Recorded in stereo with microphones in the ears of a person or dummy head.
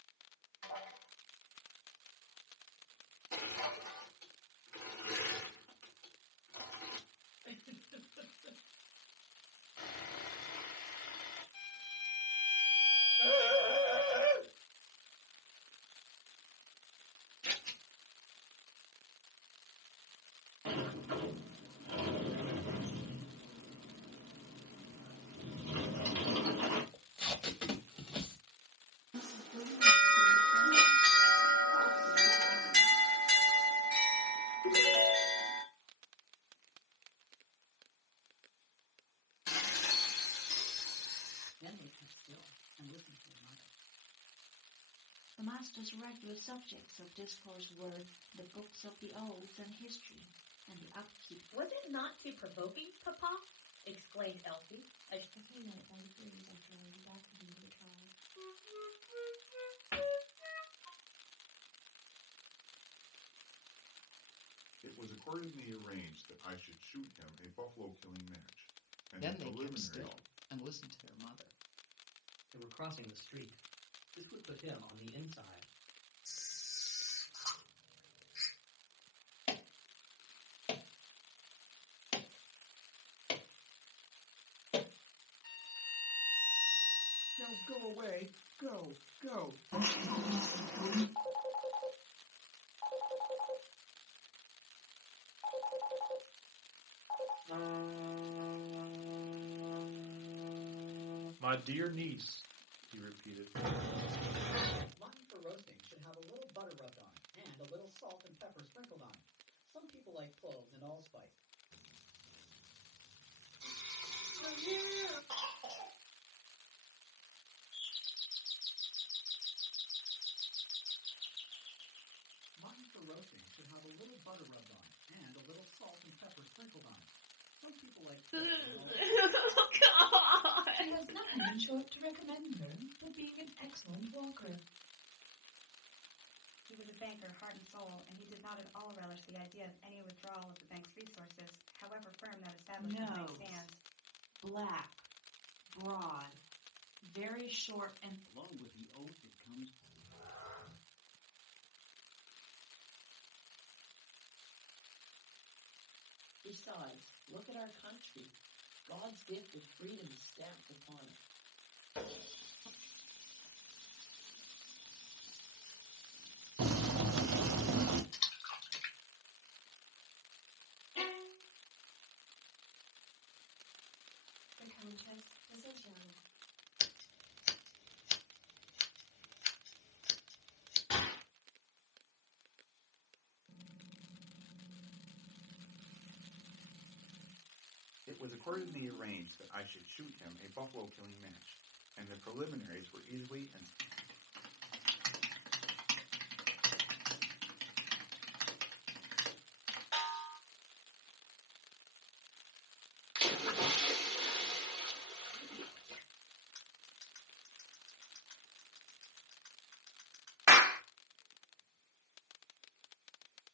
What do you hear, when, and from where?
0.6 s dishes clattering: 50° right (ahead or behind), 1.5 m
3.3 s crushing: 40° right (ahead or behind), 0.8 m
7.4 s a giggle: 55° right (ahead or behind), 1.1 m
9.8 s sawing: 45° left (ahead or behind), 0.8 m
11.5 s a violin: 5° right (ahead or behind), 0.8 m
13.2 s a scream: 25° right (ahead or behind), 1.2 m
17.4 s scissors: 40° right (ahead or behind), 0.7 m
20.6 s a sliding door: 70° right (ahead or behind), 1.0 m
26.9 s tape being pulled: centre (ahead or behind), 0.9 m
29.1 s a chime: 45° right (ahead or behind), 0.6 m
34.6 s a ringtone: 30° left (ahead or behind), 1.5 m
39.5 s dishes clattering: 25° left (ahead or behind), 0.9 m
41.6 s a woman speaking: 60° right (ahead or behind), 1.6 m
45.4 s a woman speaking: 5° right (ahead or behind), 0.6 m
51.5 s a woman speaking: 40° left (ahead or behind), 0.9 m
55.4 s a woman speaking: 65° right (ahead or behind), 1.3 m
58.4 s a flute: 5° right (ahead or behind), 0.8 m
59.9 s a cupboard door: 15° right (ahead or behind), 0.8 m
64.8 s a man speaking: 20° left (ahead or behind), 0.6 m
69.2 s a woman speaking: 45° left (ahead or behind), 0.6 m
72.5 s a man speaking: 50° right (ahead or behind), 1.0 m
76.2 s a camera shutter: 30° right (ahead or behind), 1.7 m
79.5 s an alarm: 30° left (ahead or behind), 0.5 m
85.4 s a violin: 20° right (ahead or behind), 0.8 m
87.4 s a man speaking: 10° right (ahead or behind), 0.5 m
89.7 s a chime: 20° right (ahead or behind), 1.8 m
91.2 s a phone ringing: 15° right (ahead or behind), 1.3 m
97.5 s a trumpet: 45° right (ahead or behind), 1.5 m
101.4 s a man speaking: 55° right (ahead or behind), 0.6 m
103.5 s a sliding door: 60° right (ahead or behind), 0.6 m
105.0 s a man speaking: 30° right (ahead or behind), 1.1 m
111.7 s singing: 85° right, 1.5 m
115.3 s a cough: 30° right (ahead or behind), 0.5 m
117.7 s a doorbell: 5° right (ahead or behind), 0.7 m
122.6 s a man speaking: 60° right (ahead or behind), 0.9 m
128.3 s crying: 20° right (ahead or behind), 0.5 m
130.7 s a woman speaking: 70° right (ahead or behind), 1.5 m
136.7 s a woman speaking: centre (ahead or behind), 1.0 m
142.8 s a woman speaking: 45° right (ahead or behind), 0.9 m
148.2 s a man speaking: 60° left (ahead or behind), 0.7 m
149.8 s a cat meowing: 35° right (ahead or behind), 1.5 m
156.4 s a woman speaking: 50° right (ahead or behind), 1.4 m
161.9 s a running tap: 10° right (ahead or behind), 1.6 m
166.6 s boiling: 75° right (ahead or behind), 0.5 m
168.1 s a splash: 50° left (ahead or behind), 0.7 m
170.9 s a violin: 25° left (ahead or behind), 0.5 m
174.6 s a woman speaking: 65° right (ahead or behind), 1.5 m
176.8 s scissors: 35° left (ahead or behind), 0.5 m
180.9 s a gunshot: 20° left (ahead or behind), 0.7 m
183.5 s typing on a keyboard: 25° right (ahead or behind), 0.6 m
188.1 s a man speaking: 15° right (ahead or behind), 0.6 m
193.8 s writing: 70° right (ahead or behind), 0.5 m
199.9 s a snare drum: 45° right (ahead or behind), 1.9 m
203.2 s a splash: 35° right (ahead or behind), 0.9 m
206.6 s cutlery clinking: 20° right (ahead or behind), 1.4 m
210.5 s a clap: 15° right (ahead or behind), 0.5 m